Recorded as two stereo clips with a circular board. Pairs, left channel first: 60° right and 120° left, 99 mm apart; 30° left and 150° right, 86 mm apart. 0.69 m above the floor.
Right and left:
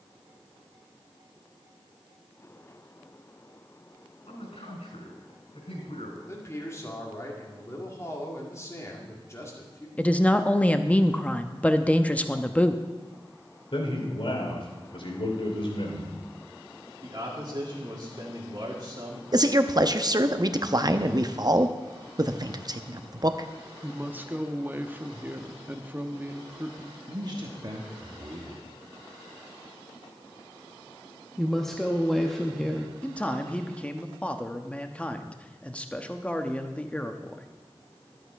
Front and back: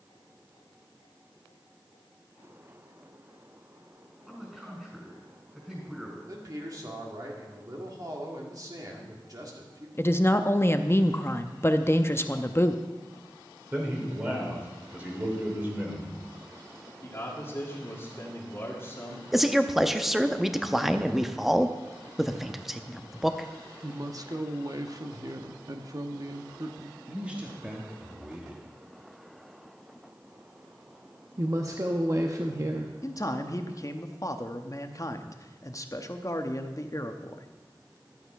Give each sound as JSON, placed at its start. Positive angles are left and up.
{"t": 4.3, "sound": "a man speaking", "azimuth_deg": -65, "distance_m": 6.0}
{"t": 6.3, "sound": "a man speaking", "azimuth_deg": -115, "distance_m": 2.0}
{"t": 10.0, "sound": "a woman speaking", "azimuth_deg": 5, "distance_m": 0.6}
{"t": 13.7, "sound": "a man speaking", "azimuth_deg": -80, "distance_m": 2.5}
{"t": 17.0, "sound": "a man speaking", "azimuth_deg": 80, "distance_m": 1.7}
{"t": 19.3, "sound": "a man speaking", "azimuth_deg": 125, "distance_m": 0.6}
{"t": 23.8, "sound": "a woman speaking", "azimuth_deg": -175, "distance_m": 0.7}
{"t": 27.1, "sound": "a man speaking", "azimuth_deg": 140, "distance_m": 1.2}
{"t": 31.4, "sound": "a woman speaking", "azimuth_deg": -145, "distance_m": 0.7}
{"t": 33.0, "sound": "a man speaking", "azimuth_deg": 10, "distance_m": 0.8}